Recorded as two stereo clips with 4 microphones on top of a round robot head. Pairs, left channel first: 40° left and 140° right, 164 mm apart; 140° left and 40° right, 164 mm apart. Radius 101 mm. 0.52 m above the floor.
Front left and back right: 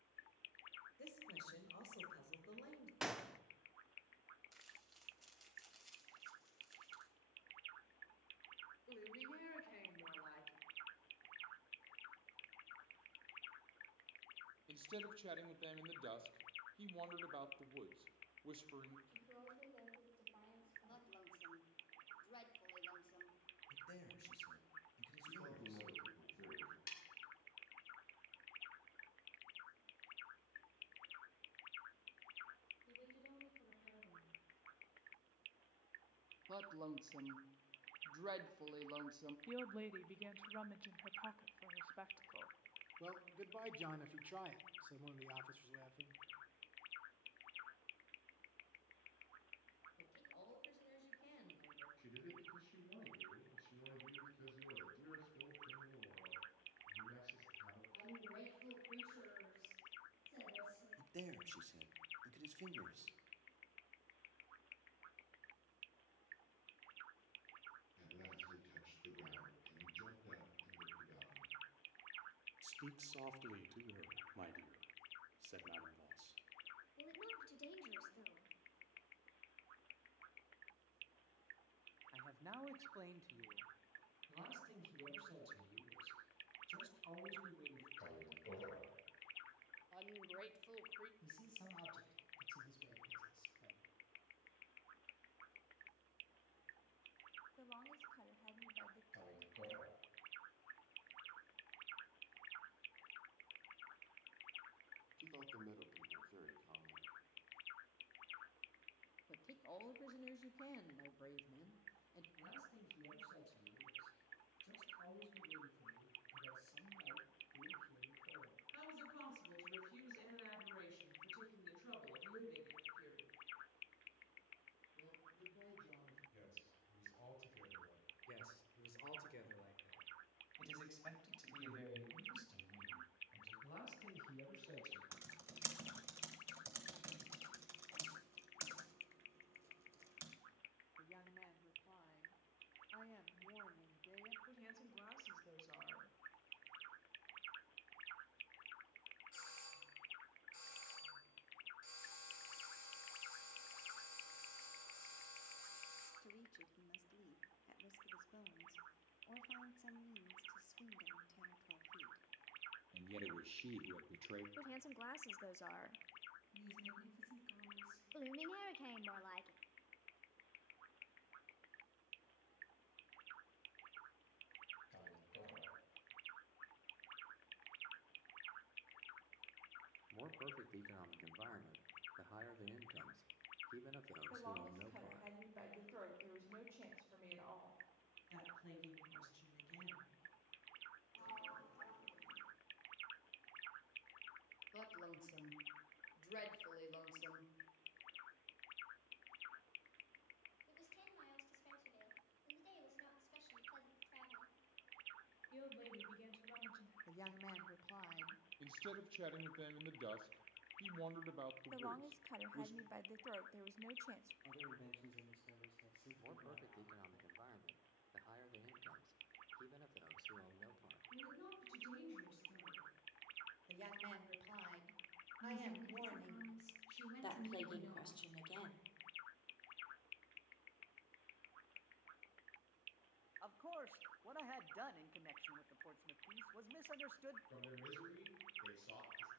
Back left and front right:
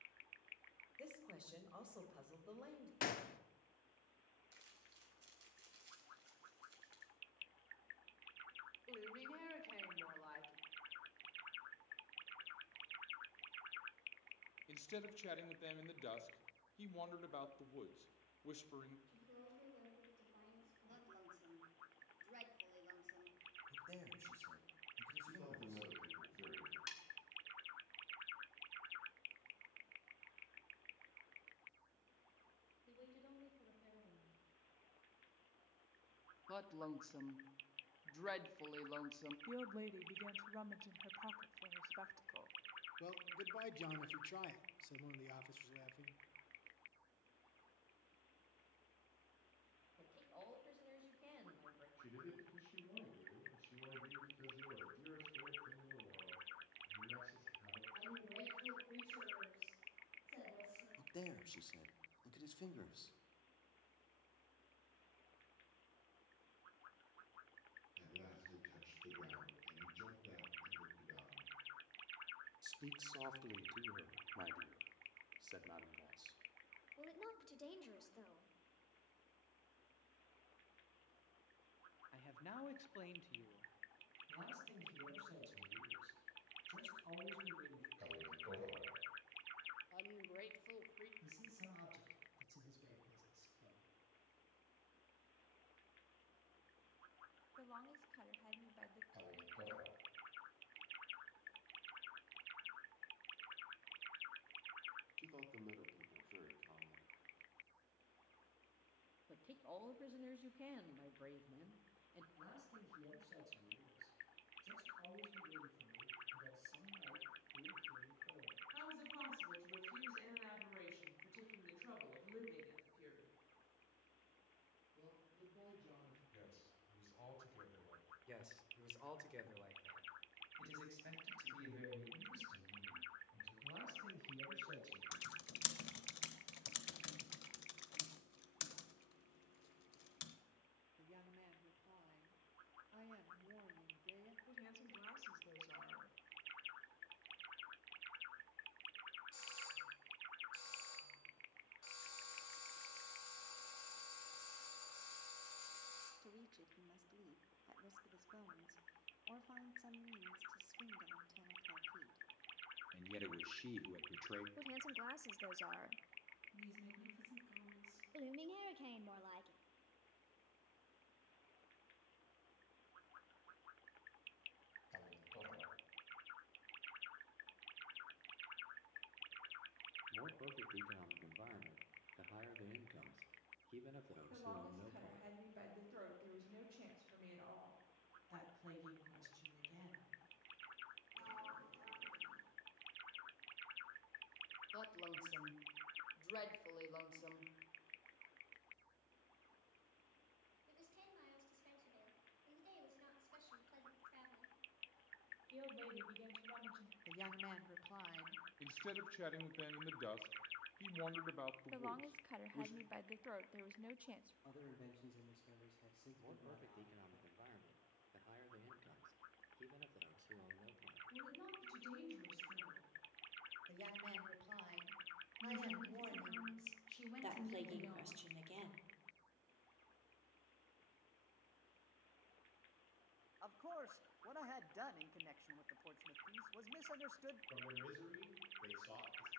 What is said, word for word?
This question also puzzled the Lane family. Luminaire more like. Instead of chatting with them in the dusk, he wandered about the woods, whispering, "To go there to find Not lonesome. Dreadfully lonesome." "But there," she said, "because you know who other people fear." He waited only for the farewell. But lonesome. Dreadfully lonesome. The old lady began to rummage in her pocket for her spectacle. "Well, goodbye, John, if you try it," said one of the officers, laughing. "But take all the prisoners you can, Herbert." She did it because she wanted to, and she wanted you because you are the dearest little thing in the world, and the nicest to have a "Ungrateful creatures," said Elspeth. "But there," she said, "look at his fingers." At last they touched the ground, and he jumped up and looked about him. "Speak softly to her, my dear," said Madame Voss. "Will it not be too dangerous, though?" "I have now explained to you." "The last thing he ever said to me was, just always be ready for trouble." "Ungrateful creature." He sees some object that's in his very presence, Chloe. The longest cutter had me by the "Torah." She thought the meadow people very calmly. "But take all the prisoners you can, my brave men, and..." "The last thing he ever said to me was, just always be ready for me, and that some night you will hear me calling." How was it possible to refuse Anne admiration for taking the trouble of living at the Pier? "Well, goodbye, John." Yes, it was altogether like that. Yes, it was altogether like that. It is expected to be a very interesting evening, until the last thing he ever said to me. The young man replied, "I am warning day after..." "What handsome glasses those are." To reach it he must leap, at risk of his bones, or find some means to swing down ten or twelve feet. And yet it was she who had betrayed... "What handsome glasses those are." "These magnificent garments..." "Blooming hurricane, more like." More perfect economic environment, but higher than incomes, even of those who own no car. The longest cutter had me by the throat. There was no chance for me at all. That plaguing question again. But lonesome. Dreadfully lonesome. It was ten miles to Spencervale, and the day was not especially pleasant for traveling. The old lady began to rummage in her. The young man replied. Instead of chatting with them in the dusk, he wandered about the, the woods. The longest cutter had me by the throat. There was no chance. Other inventions and discoveries have since more perfect economic environment, but higher than incomes, even of those who own no car. Will it not be too dangerous, though? The young man replied, I am warning. She went that plaguing question again. Of course, what I had done in connection with the Portsmouth peace was misunderstood. From their misery, they sought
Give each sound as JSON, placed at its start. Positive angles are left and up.
{"t": 1.0, "sound": "a woman speaking", "azimuth_deg": 40, "distance_m": 3.0}
{"t": 3.0, "sound": "a gunshot", "azimuth_deg": 135, "distance_m": 0.9}
{"t": 4.5, "sound": "crumpling", "azimuth_deg": -50, "distance_m": 3.0}
{"t": 8.9, "sound": "a woman speaking", "azimuth_deg": 50, "distance_m": 2.5}
{"t": 14.7, "sound": "a man speaking", "azimuth_deg": 175, "distance_m": 1.1}
{"t": 19.1, "sound": "a woman speaking", "azimuth_deg": -60, "distance_m": 3.5}
{"t": 20.9, "sound": "a woman speaking", "azimuth_deg": -10, "distance_m": 1.8}
{"t": 23.7, "sound": "a man speaking", "azimuth_deg": 30, "distance_m": 3.0}
{"t": 25.2, "sound": "a man speaking", "azimuth_deg": 40, "distance_m": 10.0}
{"t": 26.9, "sound": "a snare drum", "azimuth_deg": 45, "distance_m": 2.5}
{"t": 32.9, "sound": "a woman speaking", "azimuth_deg": 80, "distance_m": 3.5}
{"t": 36.5, "sound": "a woman speaking", "azimuth_deg": -135, "distance_m": 0.8}
{"t": 39.5, "sound": "a woman speaking", "azimuth_deg": -75, "distance_m": 0.7}
{"t": 43.0, "sound": "a man speaking", "azimuth_deg": 140, "distance_m": 1.1}
{"t": 50.0, "sound": "a woman speaking", "azimuth_deg": 40, "distance_m": 3.0}
{"t": 52.0, "sound": "a man speaking", "azimuth_deg": 60, "distance_m": 7.5}
{"t": 57.9, "sound": "a woman speaking", "azimuth_deg": 60, "distance_m": 7.0}
{"t": 61.0, "sound": "a man speaking", "azimuth_deg": -165, "distance_m": 1.2}
{"t": 68.0, "sound": "a man speaking", "azimuth_deg": 30, "distance_m": 9.0}
{"t": 72.6, "sound": "a man speaking", "azimuth_deg": -100, "distance_m": 1.1}
{"t": 77.0, "sound": "a woman speaking", "azimuth_deg": 50, "distance_m": 1.8}
{"t": 82.1, "sound": "a man speaking", "azimuth_deg": 160, "distance_m": 1.0}
{"t": 84.3, "sound": "a man speaking", "azimuth_deg": -80, "distance_m": 2.5}
{"t": 88.0, "sound": "a man speaking", "azimuth_deg": 5, "distance_m": 3.5}
{"t": 89.9, "sound": "a woman speaking", "azimuth_deg": 135, "distance_m": 1.5}
{"t": 91.2, "sound": "a man speaking", "azimuth_deg": -20, "distance_m": 3.5}
{"t": 97.6, "sound": "a woman speaking", "azimuth_deg": 50, "distance_m": 1.2}
{"t": 99.1, "sound": "a man speaking", "azimuth_deg": 20, "distance_m": 5.5}
{"t": 105.2, "sound": "a man speaking", "azimuth_deg": -90, "distance_m": 1.7}
{"t": 109.3, "sound": "a woman speaking", "azimuth_deg": 20, "distance_m": 1.2}
{"t": 112.3, "sound": "a man speaking", "azimuth_deg": 30, "distance_m": 6.5}
{"t": 118.7, "sound": "a woman speaking", "azimuth_deg": 35, "distance_m": 7.0}
{"t": 125.0, "sound": "a man speaking", "azimuth_deg": 25, "distance_m": 9.5}
{"t": 126.3, "sound": "a man speaking", "azimuth_deg": 85, "distance_m": 4.0}
{"t": 128.3, "sound": "a man speaking", "azimuth_deg": 45, "distance_m": 2.0}
{"t": 130.6, "sound": "a man speaking", "azimuth_deg": -55, "distance_m": 4.0}
{"t": 133.6, "sound": "a man speaking", "azimuth_deg": 0, "distance_m": 4.0}
{"t": 135.1, "sound": "typing on a keyboard", "azimuth_deg": 145, "distance_m": 1.0}
{"t": 141.0, "sound": "a woman speaking", "azimuth_deg": -30, "distance_m": 0.9}
{"t": 144.5, "sound": "a woman speaking", "azimuth_deg": 130, "distance_m": 2.5}
{"t": 149.3, "sound": "a doorbell", "azimuth_deg": 75, "distance_m": 5.0}
{"t": 156.2, "sound": "a woman speaking", "azimuth_deg": 20, "distance_m": 1.0}
{"t": 162.9, "sound": "a man speaking", "azimuth_deg": -130, "distance_m": 0.8}
{"t": 164.6, "sound": "a woman speaking", "azimuth_deg": -5, "distance_m": 0.7}
{"t": 166.5, "sound": "a woman speaking", "azimuth_deg": 10, "distance_m": 3.5}
{"t": 168.1, "sound": "a woman speaking", "azimuth_deg": -35, "distance_m": 0.7}
{"t": 174.9, "sound": "a man speaking", "azimuth_deg": 65, "distance_m": 3.5}
{"t": 180.1, "sound": "a man speaking", "azimuth_deg": -75, "distance_m": 1.1}
{"t": 184.3, "sound": "a woman speaking", "azimuth_deg": -65, "distance_m": 2.5}
{"t": 188.3, "sound": "a woman speaking", "azimuth_deg": 30, "distance_m": 4.5}
{"t": 191.2, "sound": "a sliding door", "azimuth_deg": -10, "distance_m": 5.0}
{"t": 194.7, "sound": "a woman speaking", "azimuth_deg": 80, "distance_m": 2.5}
{"t": 200.7, "sound": "a woman speaking", "azimuth_deg": -5, "distance_m": 3.0}
{"t": 205.5, "sound": "a woman speaking", "azimuth_deg": 15, "distance_m": 3.0}
{"t": 207.1, "sound": "a woman speaking", "azimuth_deg": 60, "distance_m": 1.0}
{"t": 208.6, "sound": "a man speaking", "azimuth_deg": -145, "distance_m": 0.8}
{"t": 211.7, "sound": "a woman speaking", "azimuth_deg": -105, "distance_m": 0.6}
{"t": 214.4, "sound": "a man speaking", "azimuth_deg": 90, "distance_m": 1.9}
{"t": 216.2, "sound": "a man speaking", "azimuth_deg": -75, "distance_m": 1.2}
{"t": 221.1, "sound": "a woman speaking", "azimuth_deg": 50, "distance_m": 7.0}
{"t": 223.7, "sound": "a woman speaking", "azimuth_deg": -90, "distance_m": 2.0}
{"t": 225.4, "sound": "a woman speaking", "azimuth_deg": 55, "distance_m": 4.0}
{"t": 227.2, "sound": "a woman speaking", "azimuth_deg": -10, "distance_m": 1.8}
{"t": 233.4, "sound": "a man speaking", "azimuth_deg": -80, "distance_m": 0.8}
{"t": 237.5, "sound": "a man speaking", "azimuth_deg": 35, "distance_m": 8.0}